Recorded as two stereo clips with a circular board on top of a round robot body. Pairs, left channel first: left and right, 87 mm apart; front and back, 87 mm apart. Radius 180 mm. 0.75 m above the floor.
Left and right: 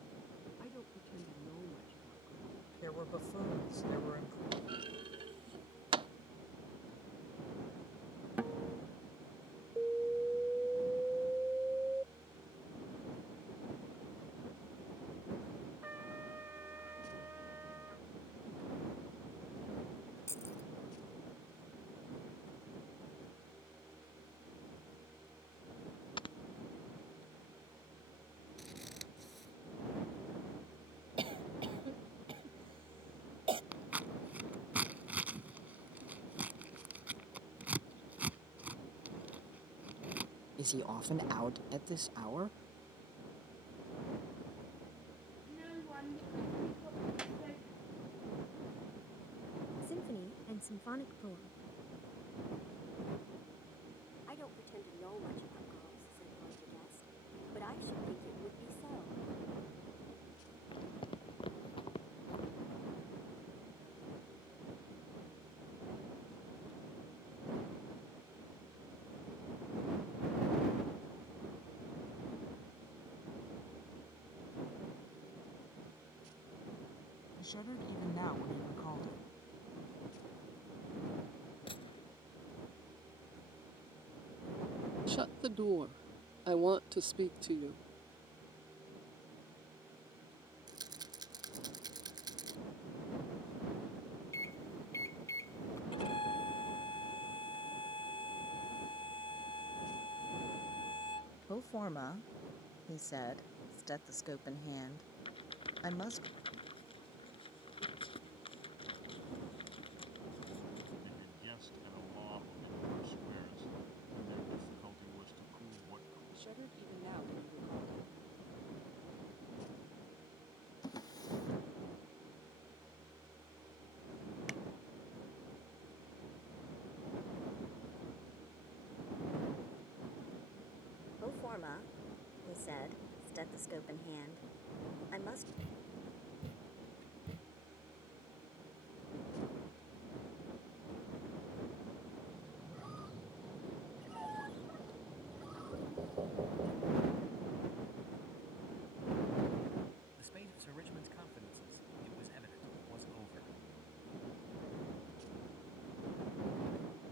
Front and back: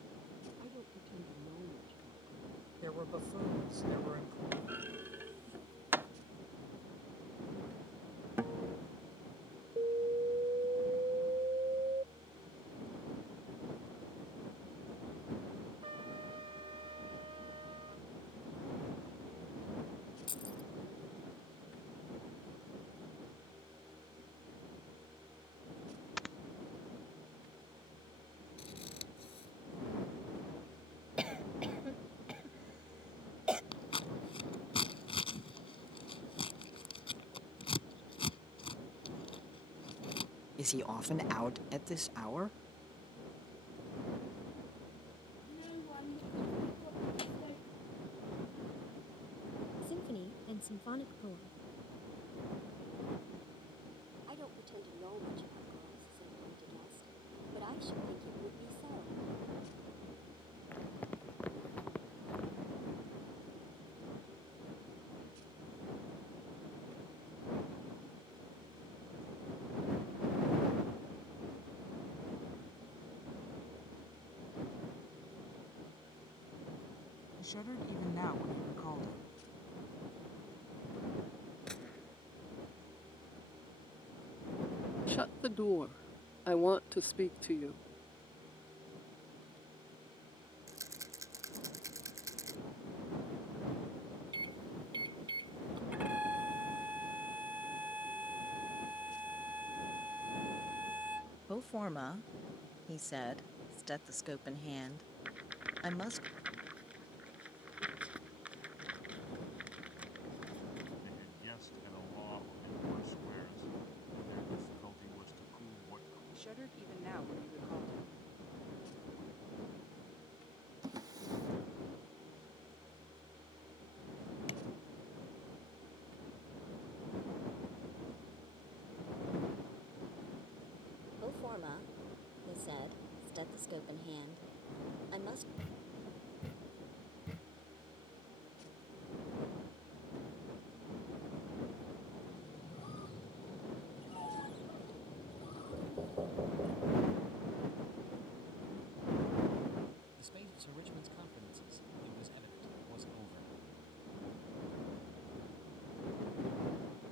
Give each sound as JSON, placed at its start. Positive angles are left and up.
{"t": 0.6, "sound": "a woman speaking", "azimuth_deg": 165}
{"t": 2.8, "sound": "a man speaking", "azimuth_deg": 140}
{"t": 4.5, "sound": "a clunk", "azimuth_deg": -110}
{"t": 8.4, "sound": "a guitar", "azimuth_deg": -140}
{"t": 9.8, "sound": "an alarm", "azimuth_deg": -175}
{"t": 15.8, "sound": "a trumpet", "azimuth_deg": -155}
{"t": 20.3, "sound": "keys jangling", "azimuth_deg": 30}
{"t": 26.2, "sound": "snoring", "azimuth_deg": 90}
{"t": 28.6, "sound": "scissors", "azimuth_deg": 0}
{"t": 31.2, "sound": "a cough", "azimuth_deg": -100}
{"t": 33.7, "sound": "scissors", "azimuth_deg": -15}
{"t": 40.6, "sound": "a man speaking", "azimuth_deg": -95}
{"t": 45.4, "sound": "a child speaking", "azimuth_deg": -10}
{"t": 49.8, "sound": "a woman speaking", "azimuth_deg": 25}
{"t": 54.3, "sound": "a woman speaking", "azimuth_deg": 155}
{"t": 60.7, "sound": "footsteps", "azimuth_deg": 70}
{"t": 77.4, "sound": "a woman speaking", "azimuth_deg": 50}
{"t": 81.7, "sound": "a gunshot", "azimuth_deg": 85}
{"t": 85.1, "sound": "a woman speaking", "azimuth_deg": -70}
{"t": 90.7, "sound": "a rattle", "azimuth_deg": -125}
{"t": 94.3, "sound": "a microwave", "azimuth_deg": 145}
{"t": 95.9, "sound": "a violin", "azimuth_deg": 110}
{"t": 101.5, "sound": "a woman speaking", "azimuth_deg": 90}
{"t": 105.2, "sound": "a rattle", "azimuth_deg": 105}
{"t": 111.0, "sound": "a man speaking", "azimuth_deg": -55}
{"t": 116.3, "sound": "a woman speaking", "azimuth_deg": -100}
{"t": 120.8, "sound": "a drawer", "azimuth_deg": 135}
{"t": 124.5, "sound": "tapping", "azimuth_deg": -5}
{"t": 131.2, "sound": "a woman speaking", "azimuth_deg": 155}
{"t": 135.6, "sound": "a thud", "azimuth_deg": -90}
{"t": 142.3, "sound": "a squeak", "azimuth_deg": -10}
{"t": 145.7, "sound": "knocking", "azimuth_deg": -125}
{"t": 150.2, "sound": "a man speaking", "azimuth_deg": -155}